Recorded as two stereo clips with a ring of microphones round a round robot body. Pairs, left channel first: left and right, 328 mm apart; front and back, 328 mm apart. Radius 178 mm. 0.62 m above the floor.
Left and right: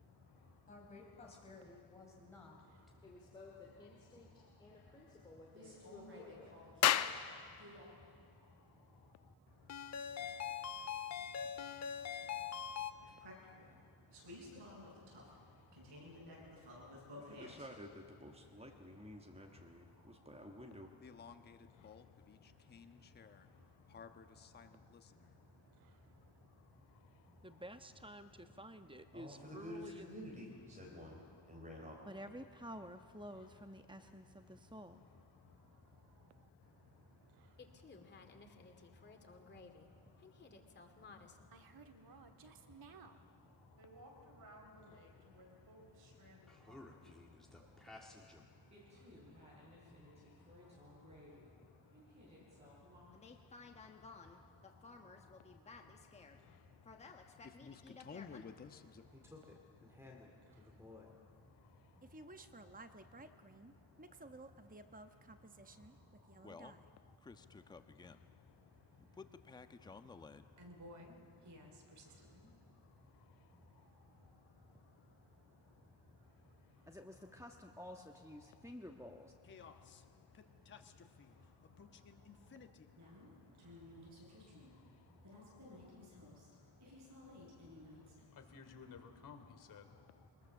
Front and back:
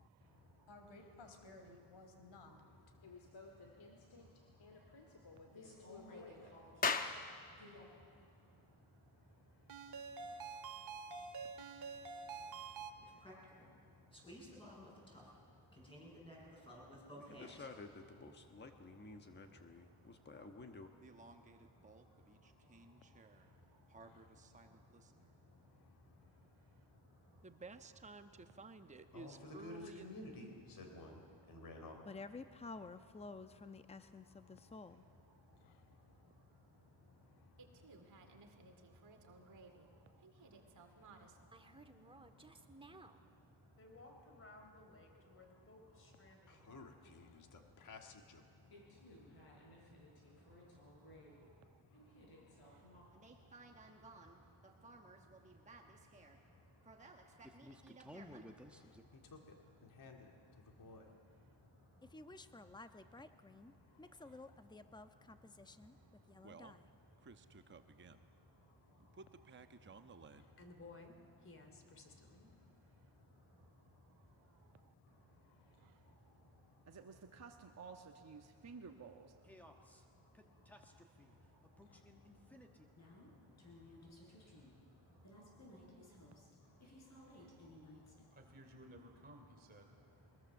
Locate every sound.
0.7 s a woman speaking: 20° left, 3 m; by 2.9 s straight ahead, 2.5 m
3.0 s a woman speaking: 15° left, 1.9 m
5.5 s a woman speaking: 30° right, 9 m
6.8 s a clap: 60° left, 0.6 m
9.7 s a ringtone: 135° left, 0.9 m
13.0 s a man speaking: 75° right, 8.5 m
17.2 s a man speaking: 30° right, 1.2 m
21.0 s a man speaking: 125° left, 1.1 m
27.4 s a woman speaking: 145° right, 0.7 m
29.1 s a man speaking: 20° right, 3.5 m
32.0 s a woman speaking: 35° right, 0.5 m
37.6 s a woman speaking: 145° left, 2 m
41.5 s a woman speaking: 105° right, 1.4 m
43.8 s a woman speaking: 50° right, 4 m
46.5 s a man speaking: straight ahead, 1.5 m
48.7 s a woman speaking: 15° right, 9 m
53.1 s a woman speaking: 135° left, 1.2 m
57.4 s a man speaking: 95° left, 0.9 m
59.1 s a man speaking: 10° right, 1.9 m
62.0 s a woman speaking: 60° right, 0.7 m
66.4 s a man speaking: 160° left, 0.8 m
70.6 s a woman speaking: 50° right, 3 m
76.9 s a woman speaking: 170° right, 1.0 m
79.4 s a man speaking: 80° left, 1.2 m
83.0 s a woman speaking: 40° right, 8 m
88.3 s a man speaking: 115° left, 2.5 m